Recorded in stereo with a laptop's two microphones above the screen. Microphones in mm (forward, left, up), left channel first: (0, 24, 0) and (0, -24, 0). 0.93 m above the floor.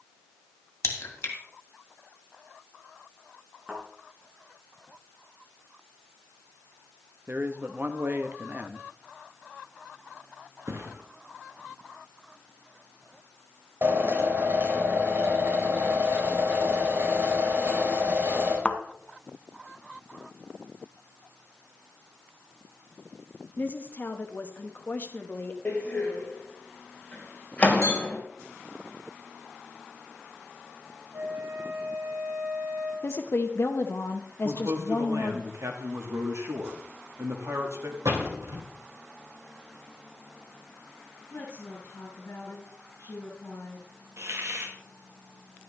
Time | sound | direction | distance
0.8 | a crack | 75° left (ahead or behind) | 2 m
3.7 | a thud | 20° right (ahead or behind) | 6 m
7.3 | a man speaking | 40° right (ahead or behind) | 0.9 m
10.7 | a thud | 70° right (ahead or behind) | 2 m
13.8 | a drill | 45° right (ahead or behind) | 4 m
18.6 | a thud | 25° left (ahead or behind) | 0.9 m
23.6 | a woman speaking | 45° left (ahead or behind) | 1.3 m
25.6 | a door slam | 30° left (ahead or behind) | 4 m
27.8 | a clink | 45° left (ahead or behind) | 4 m
31.1 | a flute | 60° right (ahead or behind) | 3 m
33.0 | a woman speaking | 55° left (ahead or behind) | 0.8 m
34.4 | a man speaking | 70° right (ahead or behind) | 1.7 m
38.0 | a door slam | 70° right (ahead or behind) | 3 m
41.3 | a woman speaking | 55° left (ahead or behind) | 5 m
44.2 | a hiss | 65° right (ahead or behind) | 1.3 m